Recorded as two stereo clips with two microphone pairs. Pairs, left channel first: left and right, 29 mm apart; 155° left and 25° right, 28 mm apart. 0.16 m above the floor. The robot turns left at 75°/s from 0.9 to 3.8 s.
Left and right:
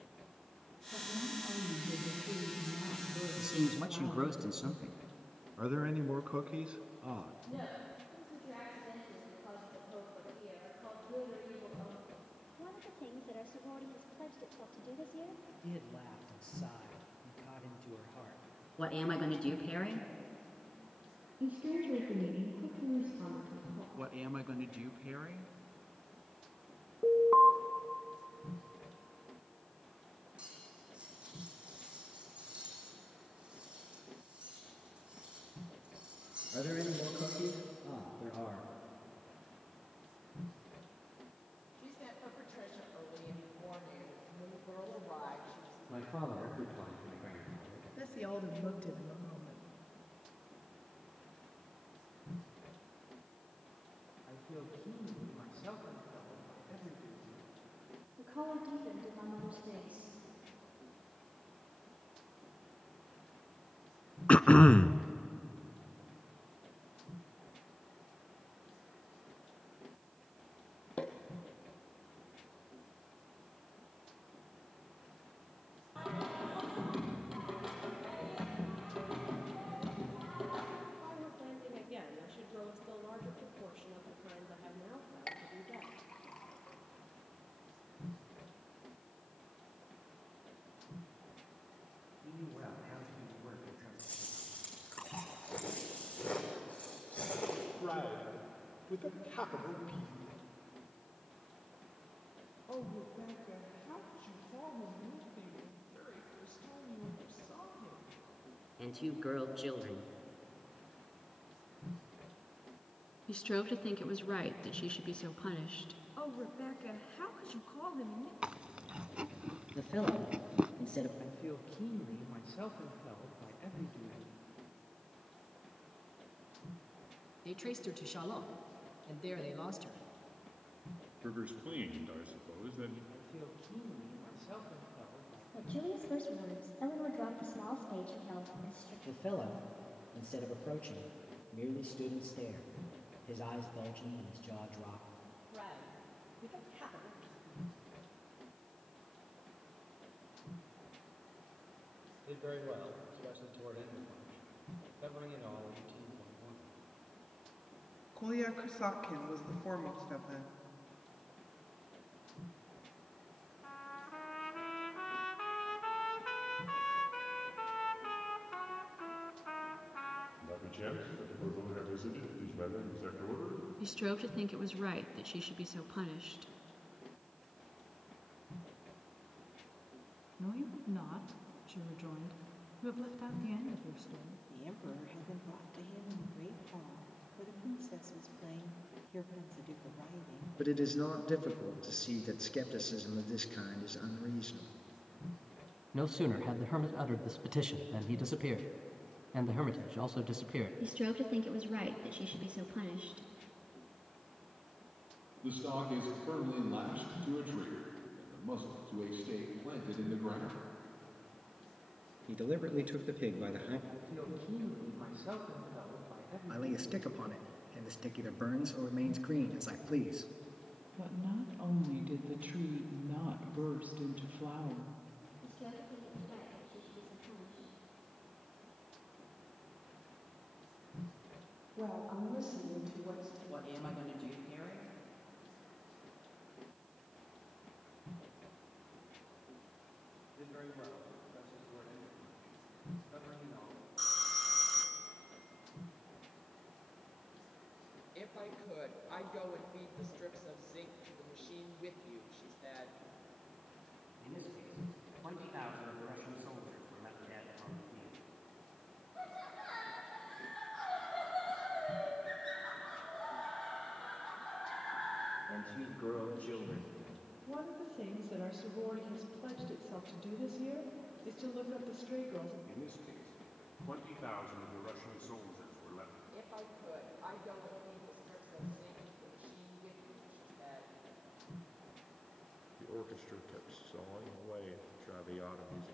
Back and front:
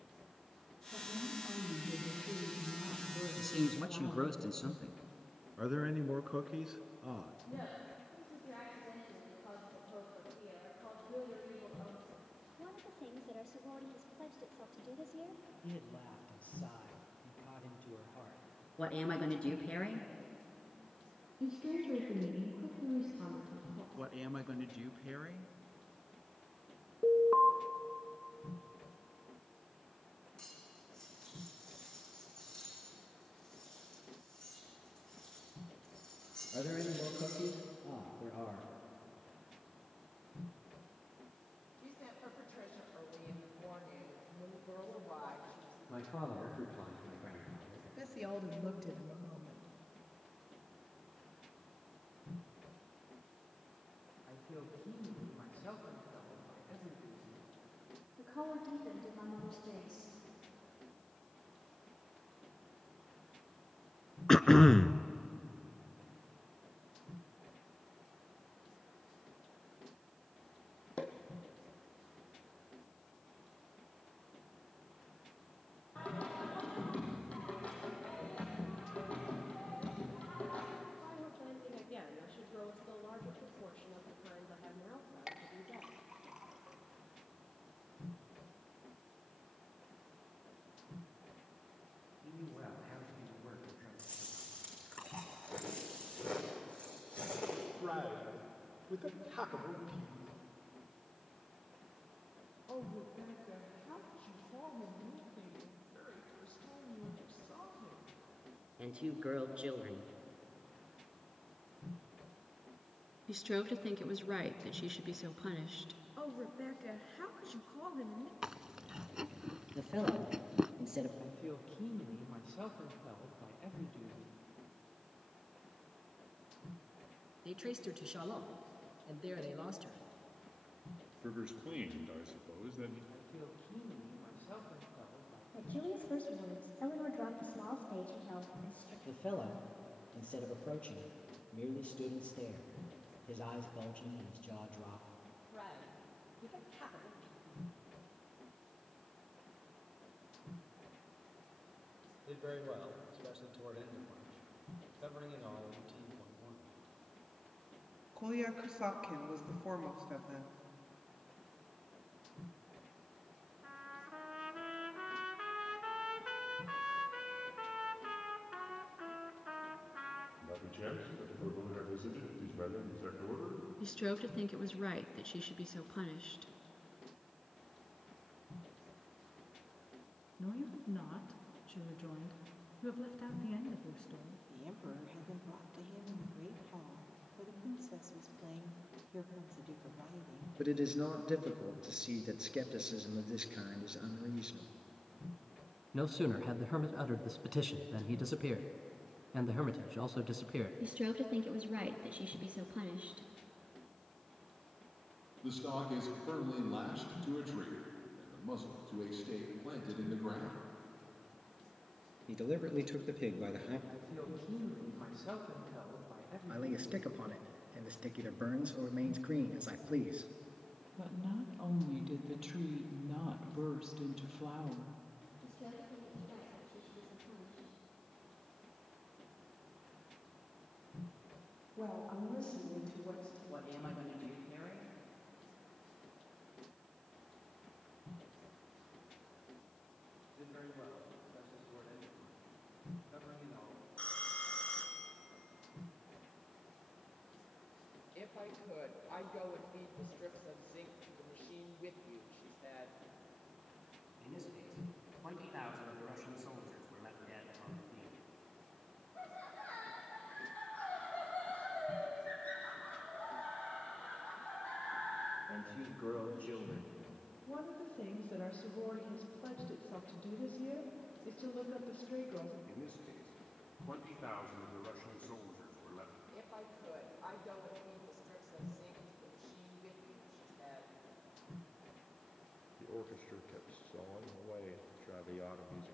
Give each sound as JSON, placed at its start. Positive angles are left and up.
{"t": 0.9, "sound": "a woman speaking", "azimuth_deg": 20, "distance_m": 7.5}
{"t": 3.4, "sound": "a man speaking", "azimuth_deg": -115, "distance_m": 1.2}
{"t": 5.6, "sound": "a man speaking", "azimuth_deg": -85, "distance_m": 1.3}
{"t": 7.5, "sound": "a woman speaking", "azimuth_deg": 165, "distance_m": 5.5}
{"t": 12.6, "sound": "a woman speaking", "azimuth_deg": 70, "distance_m": 4.0}
{"t": 15.6, "sound": "a man speaking", "azimuth_deg": 135, "distance_m": 3.5}
{"t": 18.8, "sound": "a woman speaking", "azimuth_deg": 130, "distance_m": 1.9}
{"t": 21.4, "sound": "a woman speaking", "azimuth_deg": -95, "distance_m": 5.0}
{"t": 24.0, "sound": "a woman speaking", "azimuth_deg": -90, "distance_m": 1.4}
{"t": 27.0, "sound": "an alarm", "azimuth_deg": -65, "distance_m": 2.5}
{"t": 30.4, "sound": "cutlery clinking", "azimuth_deg": -140, "distance_m": 6.0}
{"t": 36.5, "sound": "a man speaking", "azimuth_deg": 155, "distance_m": 3.5}
{"t": 41.8, "sound": "a woman speaking", "azimuth_deg": 130, "distance_m": 5.5}
{"t": 45.9, "sound": "a man speaking", "azimuth_deg": 160, "distance_m": 4.5}
{"t": 48.0, "sound": "a woman speaking", "azimuth_deg": 65, "distance_m": 3.0}
{"t": 54.3, "sound": "a man speaking", "azimuth_deg": 130, "distance_m": 8.0}
{"t": 58.2, "sound": "a woman speaking", "azimuth_deg": -135, "distance_m": 6.0}
{"t": 64.3, "sound": "throat clearing", "azimuth_deg": 85, "distance_m": 0.6}
{"t": 71.0, "sound": "a pop", "azimuth_deg": 120, "distance_m": 2.5}
{"t": 76.0, "sound": "singing", "azimuth_deg": -170, "distance_m": 5.5}
{"t": 80.9, "sound": "a woman speaking", "azimuth_deg": -160, "distance_m": 4.0}
{"t": 85.3, "sound": "a clink", "azimuth_deg": 40, "distance_m": 2.0}
{"t": 92.2, "sound": "a man speaking", "azimuth_deg": -165, "distance_m": 9.5}
{"t": 94.0, "sound": "chewing", "azimuth_deg": 115, "distance_m": 7.0}
{"t": 97.8, "sound": "a man speaking", "azimuth_deg": 45, "distance_m": 4.5}
{"t": 102.7, "sound": "a woman speaking", "azimuth_deg": 105, "distance_m": 5.5}
{"t": 108.8, "sound": "a man speaking", "azimuth_deg": -10, "distance_m": 2.0}
{"t": 113.3, "sound": "a woman speaking", "azimuth_deg": 50, "distance_m": 1.5}
{"t": 116.2, "sound": "a woman speaking", "azimuth_deg": 70, "distance_m": 2.0}
{"t": 118.4, "sound": "chewing", "azimuth_deg": -75, "distance_m": 0.6}
{"t": 119.8, "sound": "a man speaking", "azimuth_deg": 45, "distance_m": 3.0}
{"t": 121.2, "sound": "a man speaking", "azimuth_deg": 95, "distance_m": 4.0}
{"t": 127.5, "sound": "a man speaking", "azimuth_deg": 25, "distance_m": 2.0}
{"t": 131.2, "sound": "a man speaking", "azimuth_deg": -80, "distance_m": 2.5}
{"t": 133.1, "sound": "a man speaking", "azimuth_deg": 165, "distance_m": 4.5}
{"t": 135.5, "sound": "a woman speaking", "azimuth_deg": 130, "distance_m": 5.5}
{"t": 139.1, "sound": "a man speaking", "azimuth_deg": 115, "distance_m": 4.0}
{"t": 145.5, "sound": "a man speaking", "azimuth_deg": -140, "distance_m": 4.0}
{"t": 152.3, "sound": "a man speaking", "azimuth_deg": -95, "distance_m": 4.0}
{"t": 158.2, "sound": "a woman speaking", "azimuth_deg": 35, "distance_m": 2.5}
{"t": 163.6, "sound": "a trumpet", "azimuth_deg": 25, "distance_m": 1.7}
{"t": 170.4, "sound": "a man speaking", "azimuth_deg": 135, "distance_m": 5.0}
{"t": 173.8, "sound": "a woman speaking", "azimuth_deg": -155, "distance_m": 1.4}
{"t": 180.4, "sound": "a woman speaking", "azimuth_deg": -170, "distance_m": 1.9}
{"t": 184.5, "sound": "a woman speaking", "azimuth_deg": 40, "distance_m": 3.5}
{"t": 190.6, "sound": "a man speaking", "azimuth_deg": 30, "distance_m": 2.5}
{"t": 195.9, "sound": "a man speaking", "azimuth_deg": -105, "distance_m": 1.2}
{"t": 200.8, "sound": "a woman speaking", "azimuth_deg": -65, "distance_m": 1.9}
{"t": 205.4, "sound": "a man speaking", "azimuth_deg": -115, "distance_m": 5.0}
{"t": 212.3, "sound": "a man speaking", "azimuth_deg": -90, "distance_m": 2.5}
{"t": 213.9, "sound": "a man speaking", "azimuth_deg": -125, "distance_m": 6.5}
{"t": 216.5, "sound": "a man speaking", "azimuth_deg": -35, "distance_m": 1.8}
{"t": 221.0, "sound": "a woman speaking", "azimuth_deg": -105, "distance_m": 3.5}
{"t": 225.4, "sound": "a woman speaking", "azimuth_deg": 130, "distance_m": 5.5}
{"t": 231.8, "sound": "a woman speaking", "azimuth_deg": -160, "distance_m": 8.5}
{"t": 233.5, "sound": "a woman speaking", "azimuth_deg": 160, "distance_m": 6.5}
{"t": 240.4, "sound": "a man speaking", "azimuth_deg": 130, "distance_m": 9.5}
{"t": 244.0, "sound": "a phone ringing", "azimuth_deg": 170, "distance_m": 1.3}
{"t": 248.2, "sound": "a woman speaking", "azimuth_deg": 155, "distance_m": 3.0}
{"t": 254.2, "sound": "a man speaking", "azimuth_deg": -105, "distance_m": 7.0}
{"t": 259.1, "sound": "laughter", "azimuth_deg": 160, "distance_m": 7.5}
{"t": 265.5, "sound": "a man speaking", "azimuth_deg": 120, "distance_m": 6.5}
{"t": 267.5, "sound": "a woman speaking", "azimuth_deg": 180, "distance_m": 5.5}
{"t": 272.7, "sound": "a man speaking", "azimuth_deg": 120, "distance_m": 6.0}
{"t": 276.3, "sound": "a woman speaking", "azimuth_deg": -125, "distance_m": 7.0}
{"t": 282.8, "sound": "a man speaking", "azimuth_deg": 150, "distance_m": 1.9}